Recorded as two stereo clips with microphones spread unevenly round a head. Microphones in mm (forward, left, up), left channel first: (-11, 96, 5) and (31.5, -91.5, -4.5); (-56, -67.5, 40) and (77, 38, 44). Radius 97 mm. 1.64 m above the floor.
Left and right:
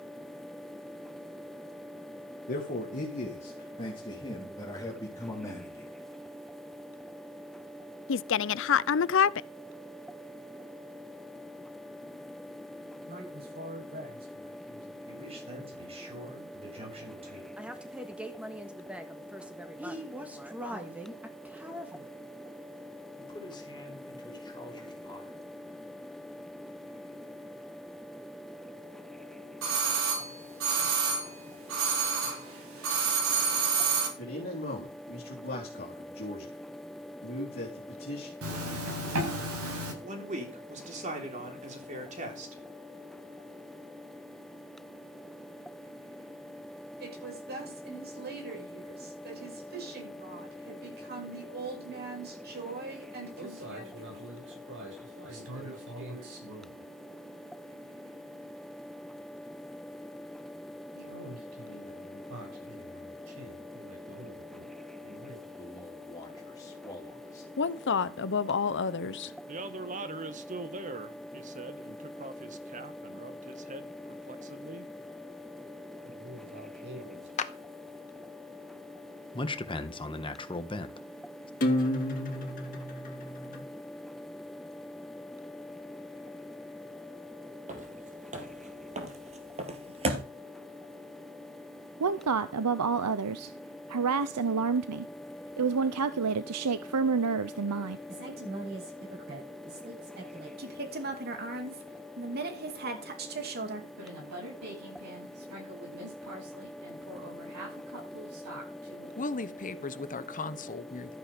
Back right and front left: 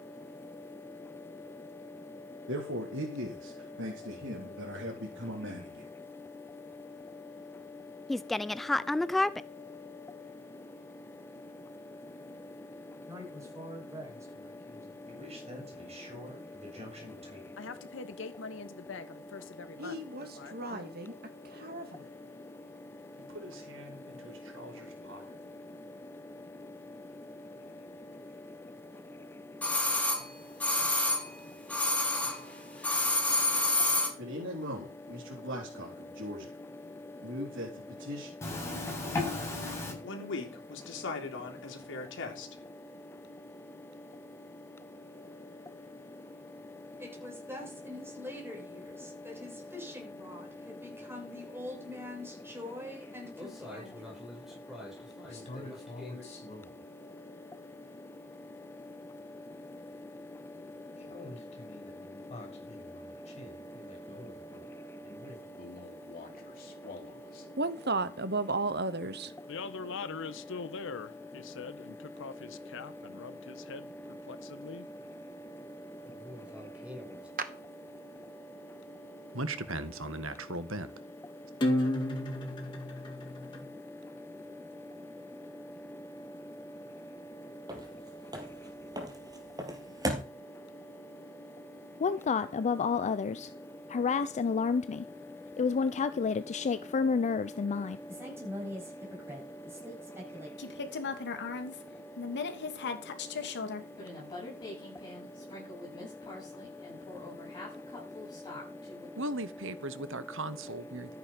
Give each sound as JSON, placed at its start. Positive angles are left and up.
{"t": 2.5, "sound": "a man speaking", "azimuth_deg": 60, "distance_m": 2.0}
{"t": 8.1, "sound": "a woman speaking", "azimuth_deg": 130, "distance_m": 0.5}
{"t": 13.1, "sound": "a man speaking", "azimuth_deg": -35, "distance_m": 9.0}
{"t": 15.1, "sound": "a man speaking", "azimuth_deg": -15, "distance_m": 7.5}
{"t": 17.6, "sound": "a woman speaking", "azimuth_deg": -165, "distance_m": 1.5}
{"t": 19.8, "sound": "a woman speaking", "azimuth_deg": 5, "distance_m": 1.9}
{"t": 23.2, "sound": "a man speaking", "azimuth_deg": 35, "distance_m": 5.0}
{"t": 29.6, "sound": "a doorbell", "azimuth_deg": -60, "distance_m": 4.0}
{"t": 34.2, "sound": "a man speaking", "azimuth_deg": 60, "distance_m": 3.5}
{"t": 38.4, "sound": "a zipper", "azimuth_deg": -65, "distance_m": 9.0}
{"t": 40.0, "sound": "a man speaking", "azimuth_deg": -135, "distance_m": 3.5}
{"t": 47.0, "sound": "a woman speaking", "azimuth_deg": -40, "distance_m": 7.0}
{"t": 53.4, "sound": "a man speaking", "azimuth_deg": -50, "distance_m": 6.5}
{"t": 55.2, "sound": "a man speaking", "azimuth_deg": -85, "distance_m": 7.5}
{"t": 61.0, "sound": "a man speaking", "azimuth_deg": -90, "distance_m": 7.5}
{"t": 65.6, "sound": "a man speaking", "azimuth_deg": 175, "distance_m": 3.5}
{"t": 67.6, "sound": "a woman speaking", "azimuth_deg": 70, "distance_m": 1.0}
{"t": 69.5, "sound": "a man speaking", "azimuth_deg": -130, "distance_m": 1.3}
{"t": 76.0, "sound": "a man speaking", "azimuth_deg": -45, "distance_m": 5.0}
{"t": 77.4, "sound": "a clap", "azimuth_deg": 65, "distance_m": 0.9}
{"t": 79.3, "sound": "a man speaking", "azimuth_deg": 40, "distance_m": 1.4}
{"t": 81.6, "sound": "a guitar", "azimuth_deg": 150, "distance_m": 2.0}
{"t": 87.7, "sound": "footsteps", "azimuth_deg": -25, "distance_m": 3.5}
{"t": 92.0, "sound": "a woman speaking", "azimuth_deg": -90, "distance_m": 0.7}
{"t": 98.1, "sound": "a woman speaking", "azimuth_deg": -40, "distance_m": 8.5}
{"t": 100.6, "sound": "a woman speaking", "azimuth_deg": -120, "distance_m": 2.5}
{"t": 104.0, "sound": "a woman speaking", "azimuth_deg": -75, "distance_m": 9.0}
{"t": 109.2, "sound": "a woman speaking", "azimuth_deg": 50, "distance_m": 1.0}